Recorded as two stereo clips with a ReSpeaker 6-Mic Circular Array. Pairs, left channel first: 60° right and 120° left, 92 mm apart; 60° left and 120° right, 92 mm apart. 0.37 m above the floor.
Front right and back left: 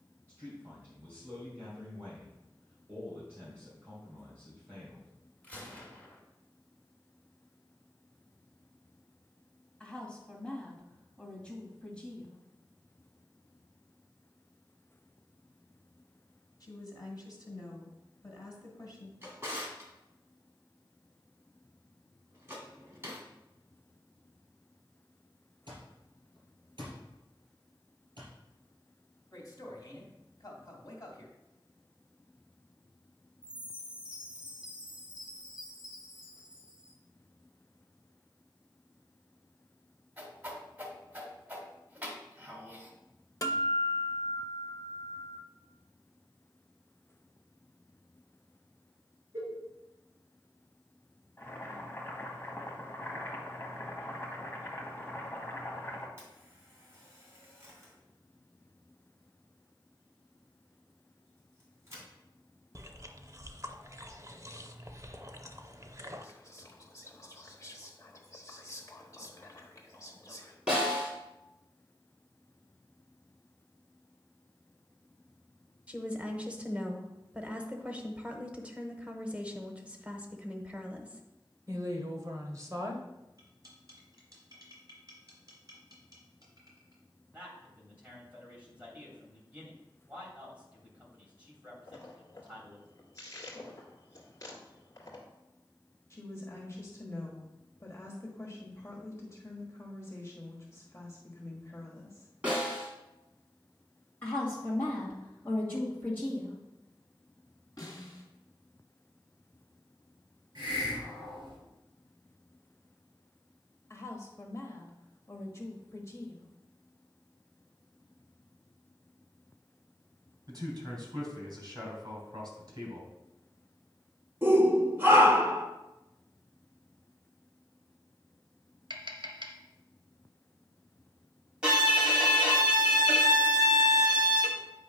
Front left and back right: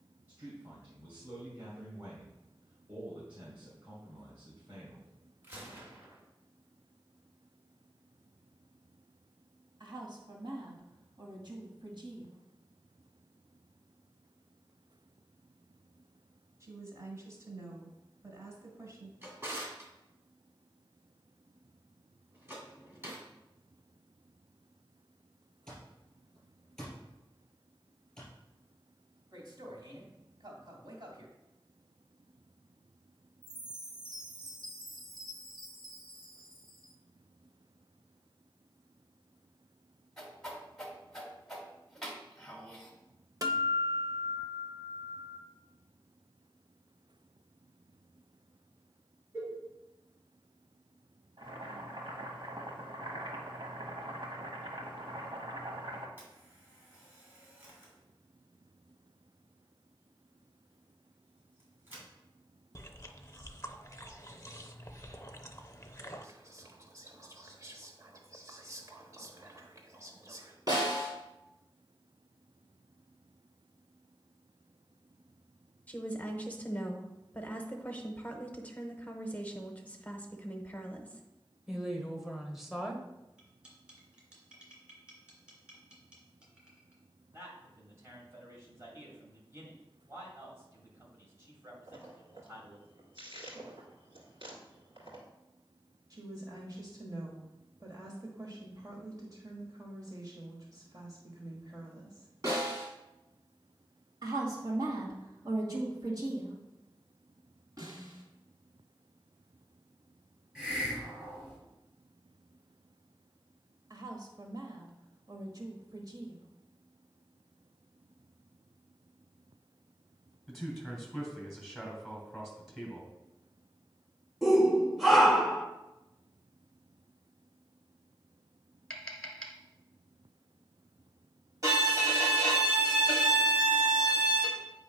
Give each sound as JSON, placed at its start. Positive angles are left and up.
{"t": 0.3, "sound": "a man speaking", "azimuth_deg": 180, "distance_m": 2.5}
{"t": 5.4, "sound": "a gunshot", "azimuth_deg": -110, "distance_m": 1.5}
{"t": 9.8, "sound": "a woman speaking", "azimuth_deg": -135, "distance_m": 2.0}
{"t": 16.6, "sound": "a woman speaking", "azimuth_deg": -80, "distance_m": 2.0}
{"t": 19.2, "sound": "a drawer", "azimuth_deg": 180, "distance_m": 1.7}
{"t": 25.7, "sound": "an alarm clock", "azimuth_deg": 150, "distance_m": 4.0}
{"t": 29.3, "sound": "a man speaking", "azimuth_deg": -100, "distance_m": 2.5}
{"t": 33.4, "sound": "a chime", "azimuth_deg": -160, "distance_m": 1.3}
{"t": 40.2, "sound": "a whoosh", "azimuth_deg": 135, "distance_m": 1.4}
{"t": 43.4, "sound": "a guitar", "azimuth_deg": -90, "distance_m": 0.6}
{"t": 49.3, "sound": "a cowbell", "azimuth_deg": 175, "distance_m": 3.0}
{"t": 51.4, "sound": "boiling", "azimuth_deg": -125, "distance_m": 1.4}
{"t": 56.2, "sound": "a camera shutter", "azimuth_deg": 175, "distance_m": 2.5}
{"t": 62.8, "sound": "chewing", "azimuth_deg": 95, "distance_m": 0.6}
{"t": 66.2, "sound": "whispering", "azimuth_deg": -90, "distance_m": 1.1}
{"t": 70.7, "sound": "a snare drum", "azimuth_deg": -165, "distance_m": 3.0}
{"t": 75.9, "sound": "a woman speaking", "azimuth_deg": 80, "distance_m": 0.9}
{"t": 81.7, "sound": "a woman speaking", "azimuth_deg": 155, "distance_m": 1.3}
{"t": 83.4, "sound": "cutlery clinking", "azimuth_deg": 165, "distance_m": 2.5}
{"t": 87.3, "sound": "a man speaking", "azimuth_deg": -170, "distance_m": 2.5}
{"t": 91.9, "sound": "a splash", "azimuth_deg": -105, "distance_m": 2.0}
{"t": 96.1, "sound": "a woman speaking", "azimuth_deg": -100, "distance_m": 1.4}
{"t": 102.4, "sound": "a snare drum", "azimuth_deg": -170, "distance_m": 3.0}
{"t": 104.2, "sound": "a woman speaking", "azimuth_deg": -125, "distance_m": 2.0}
{"t": 107.8, "sound": "a snare drum", "azimuth_deg": -90, "distance_m": 2.5}
{"t": 110.5, "sound": "a hiss", "azimuth_deg": 160, "distance_m": 4.0}
{"t": 113.9, "sound": "a woman speaking", "azimuth_deg": -100, "distance_m": 1.2}
{"t": 120.5, "sound": "a man speaking", "azimuth_deg": 155, "distance_m": 2.5}
{"t": 124.4, "sound": "a shout", "azimuth_deg": 155, "distance_m": 0.9}
{"t": 128.9, "sound": "tapping", "azimuth_deg": 140, "distance_m": 1.1}
{"t": 131.6, "sound": "a violin", "azimuth_deg": -165, "distance_m": 2.0}